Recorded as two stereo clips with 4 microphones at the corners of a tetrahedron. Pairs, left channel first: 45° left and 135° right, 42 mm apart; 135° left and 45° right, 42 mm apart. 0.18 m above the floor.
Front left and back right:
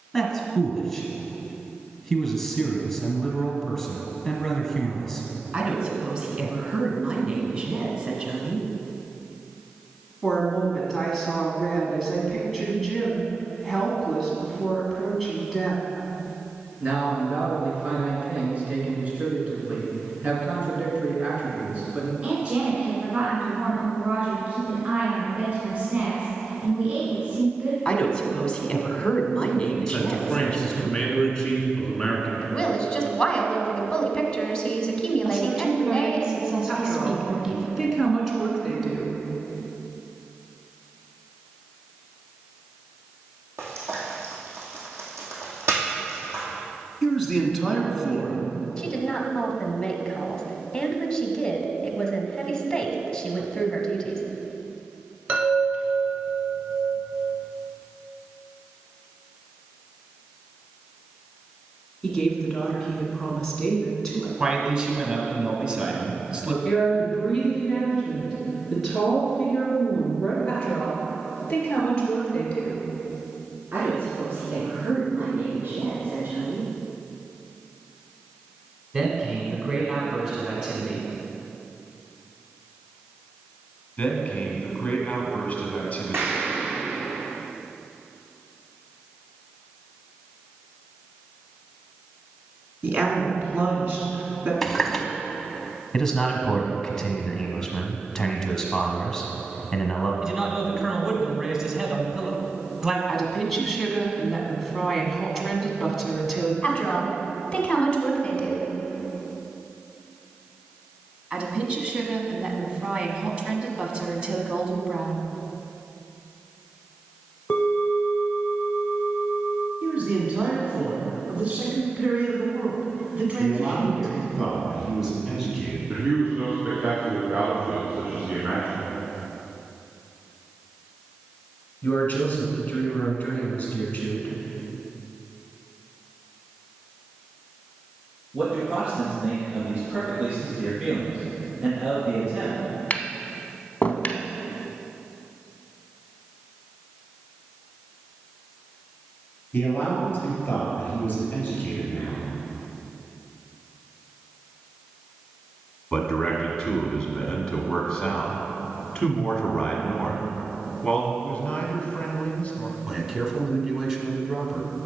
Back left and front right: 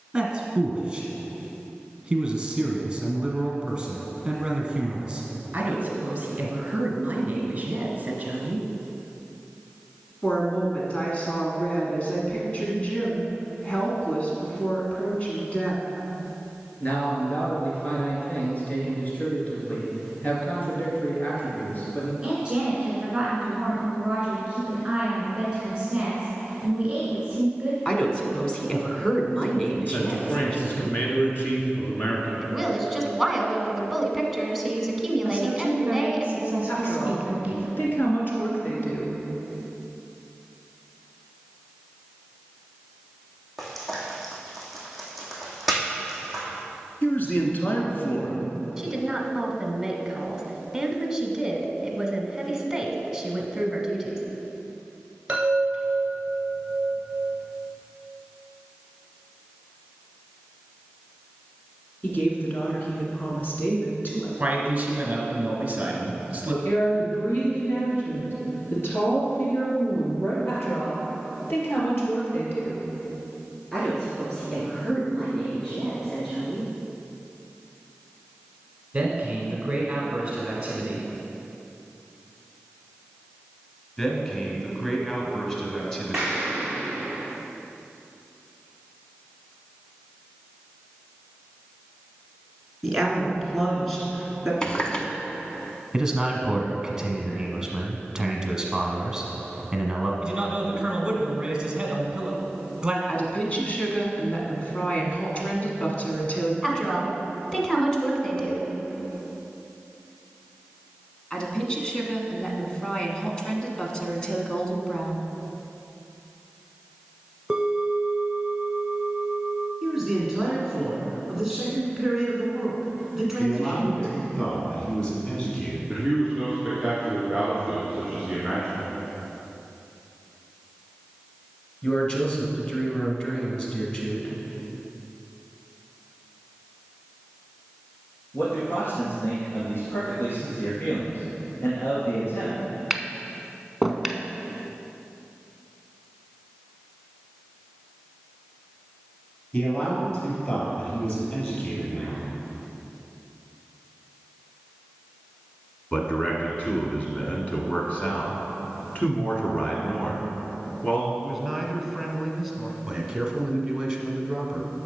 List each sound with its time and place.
0.1 s a man speaking: 25° right, 1.4 m
5.5 s a woman speaking: 85° right, 1.7 m
10.2 s a woman speaking: 140° left, 1.2 m
16.8 s a man speaking: straight behind, 2.5 m
22.2 s a woman speaking: 100° right, 2 m
27.9 s a woman speaking: 95° left, 1.1 m
29.9 s a man speaking: 120° left, 1.7 m
32.4 s a woman speaking: 45° left, 1.0 m
35.2 s a woman speaking: 85° right, 1.7 m
36.7 s a woman speaking: 140° left, 1.9 m
43.6 s frying: 135° right, 2.5 m
47.0 s a man speaking: 140° left, 1.5 m
48.8 s a woman speaking: 15° left, 1.0 m
55.3 s a chime: 95° right, 1.8 m
62.0 s a woman speaking: 125° left, 2 m
64.4 s a man speaking: 85° right, 1.8 m
66.7 s a woman speaking: 135° left, 3 m
70.5 s a woman speaking: 105° left, 3 m
73.7 s a woman speaking: 140° right, 2 m
78.9 s a man speaking: 85° right, 1.2 m
84.0 s a man speaking: 75° left, 2.0 m
86.1 s an explosion: 125° right, 2.5 m
92.8 s a woman speaking: 135° right, 1.9 m
94.6 s a running tap: 125° left, 0.7 m
95.9 s a man speaking: 5° right, 1.1 m
100.2 s a man speaking: 80° right, 1.2 m
103.1 s a woman speaking: 135° left, 1.4 m
106.6 s a woman speaking: 80° left, 1.5 m
111.3 s a woman speaking: 170° right, 1.2 m
117.5 s a bell: 20° left, 0.7 m
119.8 s a man speaking: 120° right, 1.5 m
123.4 s a man speaking: 165° left, 1.7 m
125.9 s a man speaking: 125° right, 1.7 m
131.8 s a man speaking: 85° left, 1.9 m
138.3 s a man speaking: 155° left, 2 m
142.9 s tapping: 45° left, 0.6 m
149.5 s a man speaking: 85° left, 3 m
155.9 s a man speaking: 115° left, 1.3 m
161.2 s a man speaking: 50° left, 1.1 m
162.8 s a man speaking: 100° right, 1.2 m